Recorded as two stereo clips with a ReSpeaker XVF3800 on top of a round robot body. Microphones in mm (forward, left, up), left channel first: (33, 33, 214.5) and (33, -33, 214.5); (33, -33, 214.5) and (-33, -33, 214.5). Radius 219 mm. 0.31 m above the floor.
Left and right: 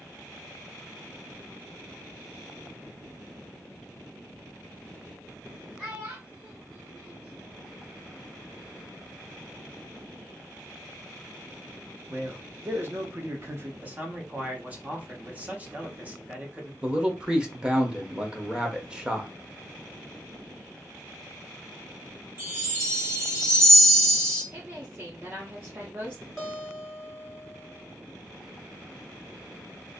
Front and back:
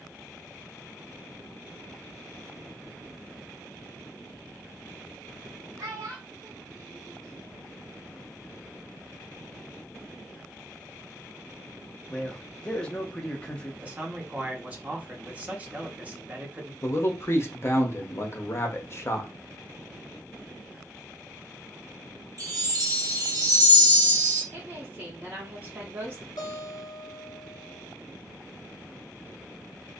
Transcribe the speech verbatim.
Well, there is no prettier country. The sum required was offered with such delicacy that it could... The little priest bounded like a rabbit shot. It may seem that I have spent most...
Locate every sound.
5.8 s a child speaking: 160° right, 1.1 m
12.1 s a man speaking: 65° right, 0.9 m
13.8 s a man speaking: 135° right, 1.0 m
16.8 s a man speaking: 20° right, 1.0 m
22.4 s a chime: 145° right, 0.7 m
24.5 s a woman speaking: 125° right, 1.2 m
26.4 s a guitar: 5° right, 0.7 m